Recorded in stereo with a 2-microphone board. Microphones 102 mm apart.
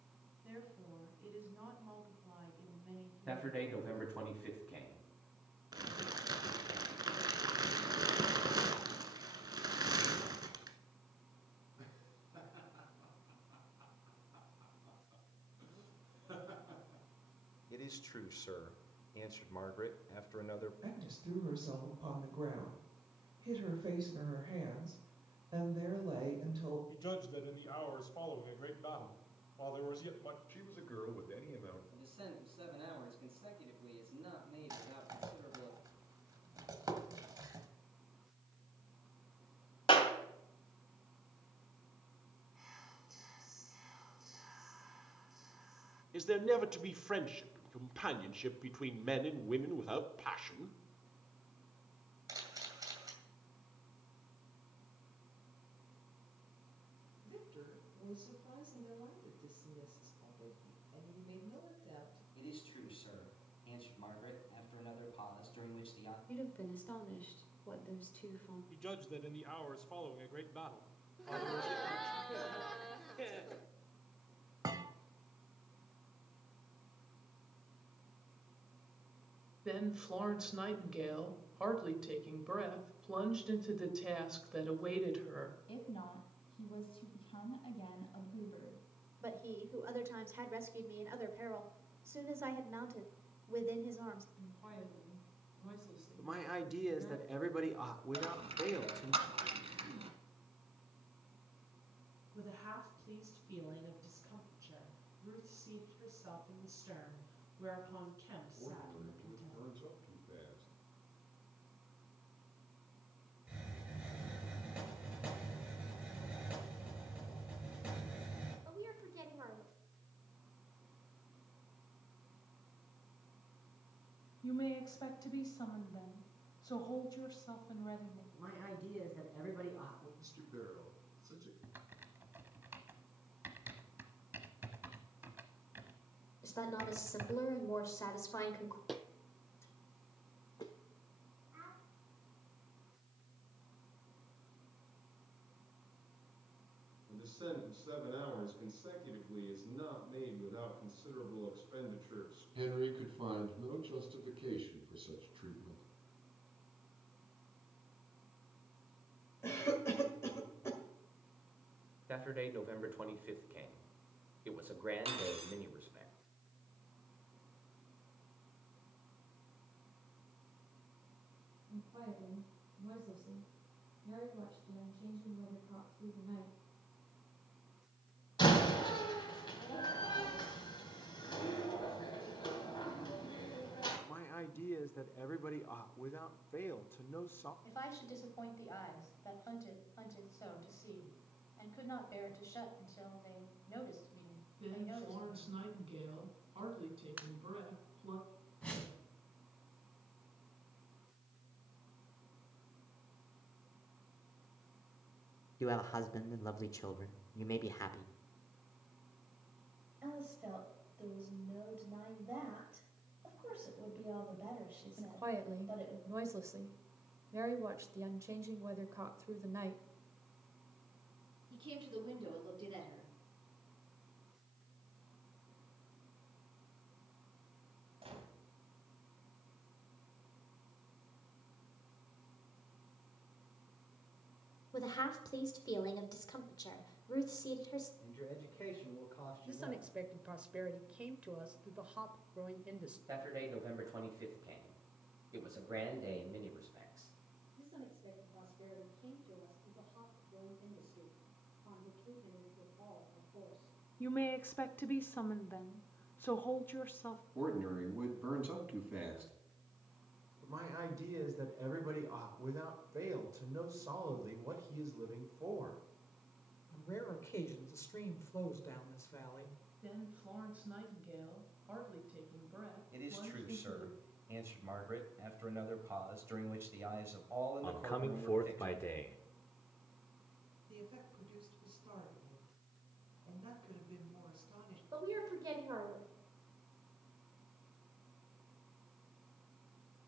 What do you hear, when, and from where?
0.4 s a woman speaking: 20° right (ahead or behind), 3.5 m
3.3 s a man speaking: 5° right (ahead or behind), 2.5 m
5.7 s crumpling: 45° right (ahead or behind), 1.1 m
11.8 s laughter: 40° right (ahead or behind), 5.5 m
17.7 s a man speaking: 40° left (ahead or behind), 1.0 m
20.8 s a woman speaking: 50° right (ahead or behind), 2 m
26.9 s a man speaking: 45° left (ahead or behind), 1.8 m
30.5 s a man speaking: 20° left (ahead or behind), 2 m
31.9 s a man speaking: 65° right (ahead or behind), 3.5 m
34.7 s a rattle: 40° right (ahead or behind), 1.2 m
39.9 s a clap: 60° left (ahead or behind), 2.5 m
42.5 s whispering: 5° right (ahead or behind), 0.9 m
46.1 s a man speaking: 5° right (ahead or behind), 1.1 m
52.3 s a camera shutter: 40° right (ahead or behind), 2 m
57.2 s a woman speaking: 50° right (ahead or behind), 6 m
62.4 s a man speaking: 65° left (ahead or behind), 3.5 m
66.3 s a woman speaking: 15° left (ahead or behind), 1.7 m
68.7 s a man speaking: 5° left (ahead or behind), 1.1 m
71.2 s laughter: centre (ahead or behind), 0.7 m
74.6 s a thud: 40° right (ahead or behind), 0.8 m
79.7 s a woman speaking: 5° right (ahead or behind), 2 m
85.7 s a woman speaking: 65° left (ahead or behind), 3 m
89.2 s a woman speaking: 25° right (ahead or behind), 1.4 m
94.4 s a woman speaking: 10° right (ahead or behind), 4 m
96.2 s a man speaking: 5° right (ahead or behind), 1.2 m
98.1 s a dropped coin: 80° right, 1.5 m
102.3 s a woman speaking: 30° right (ahead or behind), 5.5 m
108.6 s a man speaking: 50° right (ahead or behind), 6 m
113.5 s a hiss: 15° right (ahead or behind), 6.5 m
118.7 s a woman speaking: 35° right (ahead or behind), 1.5 m
124.4 s a woman speaking: 45° left (ahead or behind), 3 m
128.3 s a man speaking: 15° right (ahead or behind), 3.5 m
130.2 s a man speaking: 35° right (ahead or behind), 4 m
131.6 s typing on a keyboard: 20° right (ahead or behind), 0.9 m
136.4 s a woman speaking: 30° left (ahead or behind), 1.8 m
138.9 s footsteps: centre (ahead or behind), 0.9 m; by 140.7 s 45° left (ahead or behind), 2.0 m
141.5 s a child speaking: 20° right (ahead or behind), 4 m
147.1 s a man speaking: 45° right (ahead or behind), 5 m
152.6 s a man speaking: 60° right (ahead or behind), 3.5 m
159.4 s a cough: 30° left (ahead or behind), 1.8 m
162.1 s a man speaking: 20° right (ahead or behind), 1.6 m
165.1 s cutlery clinking: 80° right, 2.5 m
171.7 s a woman speaking: 50° right (ahead or behind), 4 m
178.4 s a door slam: 50° left (ahead or behind), 2.5 m
184.0 s a man speaking: 20° left (ahead or behind), 0.8 m
187.6 s a woman speaking: 30° left (ahead or behind), 2.5 m
194.6 s a woman speaking: 70° right (ahead or behind), 4.5 m
197.2 s a pop: 20° right (ahead or behind), 0.8 m
198.6 s a whoosh: 10° left (ahead or behind), 2.5 m
205.6 s a man speaking: 35° left (ahead or behind), 0.8 m
210.0 s a woman speaking: 20° right (ahead or behind), 8.5 m
215.0 s a woman speaking: 30° right (ahead or behind), 1.3 m
221.5 s a woman speaking: 50° right (ahead or behind), 6 m
228.0 s a gunshot: 70° right (ahead or behind), 3 m
234.7 s a woman speaking: 40° left (ahead or behind), 1.7 m
238.0 s a man speaking: 25° left (ahead or behind), 1.9 m
239.4 s a woman speaking: 15° right (ahead or behind), 1.2 m
243.1 s a man speaking: 35° right (ahead or behind), 2.5 m
247.6 s a woman speaking: 60° right (ahead or behind), 7 m
254.0 s a woman speaking: 20° left (ahead or behind), 0.8 m
257.4 s a man speaking: 15° right (ahead or behind), 4 m
260.4 s a man speaking: 35° right (ahead or behind), 1.7 m
266.7 s a man speaking: 30° left (ahead or behind), 1.8 m
269.8 s a woman speaking: 15° right (ahead or behind), 2 m
272.9 s a man speaking: 25° right (ahead or behind), 2.5 m
277.6 s a man speaking: 25° left (ahead or behind), 0.9 m
280.7 s a woman speaking: 60° right (ahead or behind), 3.5 m
284.9 s a woman speaking: 40° right (ahead or behind), 1.7 m